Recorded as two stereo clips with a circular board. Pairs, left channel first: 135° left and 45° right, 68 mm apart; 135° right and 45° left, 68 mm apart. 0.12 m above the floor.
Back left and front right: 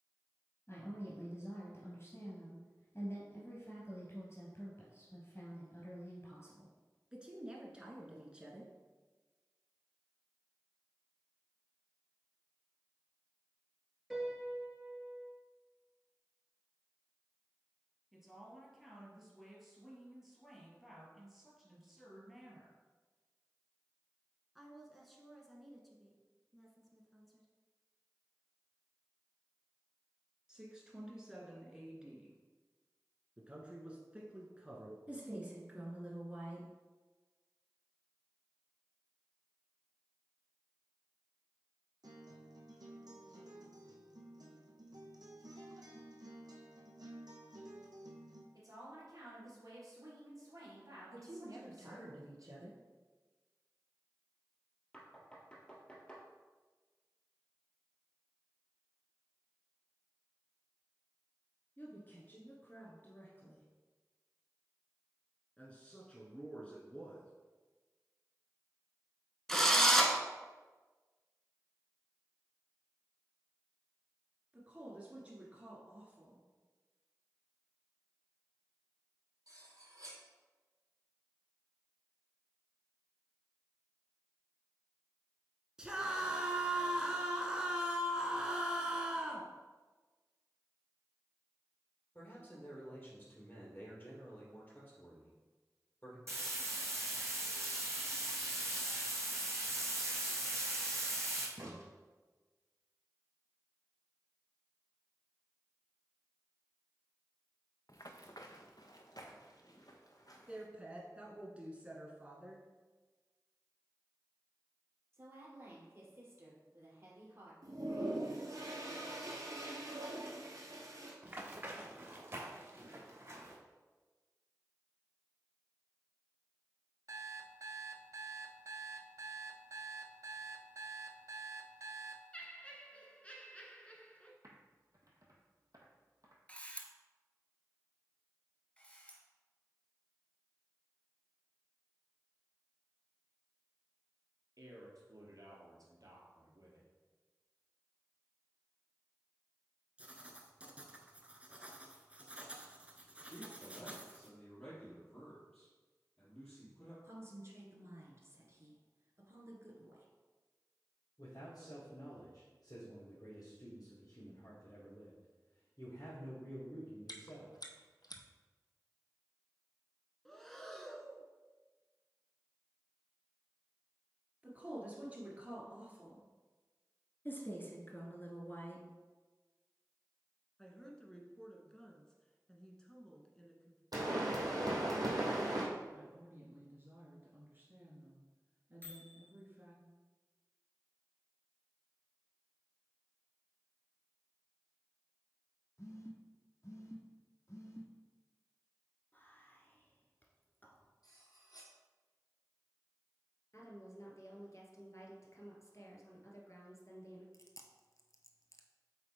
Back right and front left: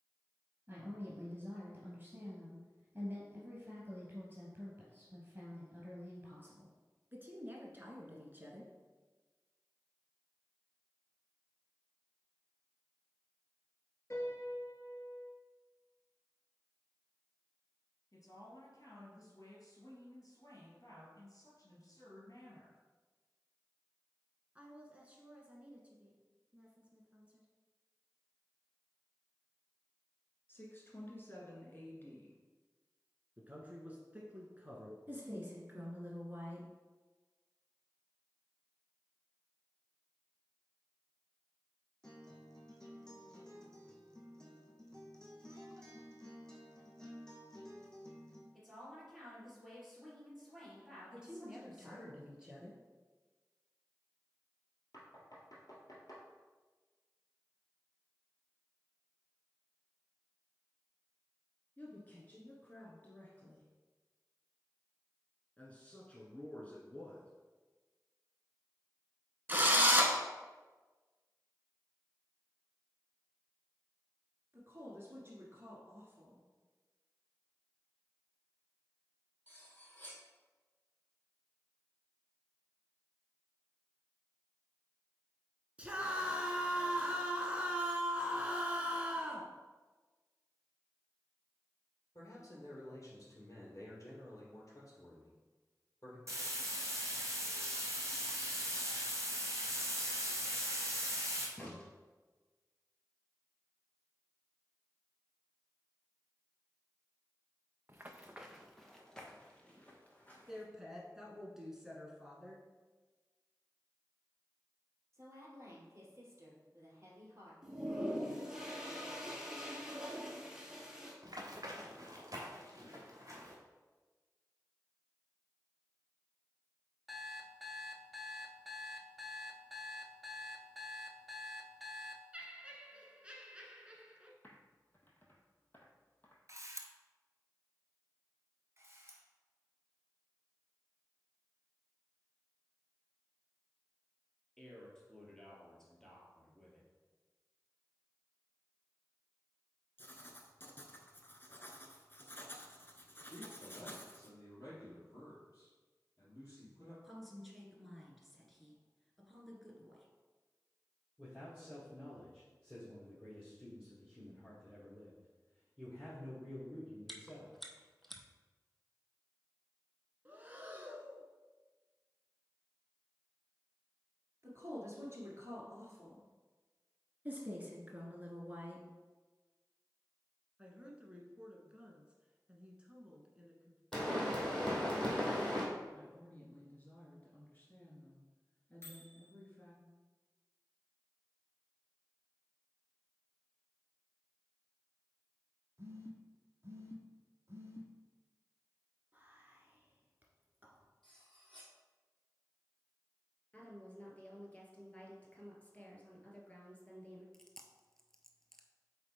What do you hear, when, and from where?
0.7 s a woman speaking: 100° left, 1.9 m
7.1 s a woman speaking: 20° left, 1.4 m
14.1 s a piano: 135° right, 1.8 m
18.1 s a woman speaking: 135° right, 2 m
24.6 s a woman speaking: 45° left, 1.0 m
30.5 s a woman speaking: 115° right, 1.7 m
33.4 s a man speaking: 10° left, 1.3 m
35.1 s a woman speaking: 5° left, 1.9 m
42.0 s a guitar: 55° right, 1.4 m
48.5 s a woman speaking: 45° right, 3 m
51.1 s a woman speaking: 30° right, 2 m
54.9 s knocking: 155° right, 1.9 m
61.8 s a woman speaking: 175° left, 1.3 m
65.6 s a man speaking: 175° right, 1.2 m
69.5 s a drill: 55° left, 0.8 m
74.5 s a woman speaking: 15° left, 1.9 m
79.5 s cutlery clinking: 70° right, 2 m
85.8 s a scream: 15° left, 1.1 m
92.2 s a man speaking: 170° right, 3 m
96.3 s frying: straight ahead, 1.5 m
101.6 s a crack: 65° right, 1.7 m
107.9 s running footsteps: 105° left, 0.8 m; by 110.6 s 160° left, 2 m
110.5 s a woman speaking: 25° right, 1.2 m
115.1 s a woman speaking: straight ahead, 2.5 m
117.6 s a toilet flushing: 35° right, 1.7 m
121.2 s running footsteps: 15° left, 1.6 m; by 123.5 s 5° left, 3.5 m
127.1 s an alarm clock: 45° right, 0.7 m
132.3 s laughter: 95° left, 1.1 m
134.4 s typing on a keyboard: 75° right, 1.3 m
136.5 s a camera shutter: 70° left, 0.8 m
138.8 s a camera shutter: 70° left, 2.0 m
144.6 s a man speaking: 55° right, 2.5 m
150.0 s writing: 100° right, 0.9 m
153.3 s a man speaking: 170° right, 2.5 m
157.0 s a woman speaking: 45° right, 1.5 m
161.2 s a man speaking: 145° left, 3 m
167.1 s chewing: 140° left, 0.8 m
170.2 s breathing: 55° left, 0.7 m
174.4 s a woman speaking: 15° left, 1.8 m
177.2 s a woman speaking: 95° left, 1.3 m
180.6 s a woman speaking: 80° left, 1.2 m
183.9 s a pop: 50° right, 2.5 m
185.9 s a woman speaking: 85° right, 1.7 m
188.8 s a microwave: 175° right, 1.2 m
195.8 s a phone buzzing: 95° left, 1.1 m
199.1 s whispering: 90° left, 1.5 m
201.0 s cutlery clinking: 145° left, 2.5 m
203.5 s a woman speaking: 160° left, 1.9 m
207.3 s chewing: 140° left, 0.7 m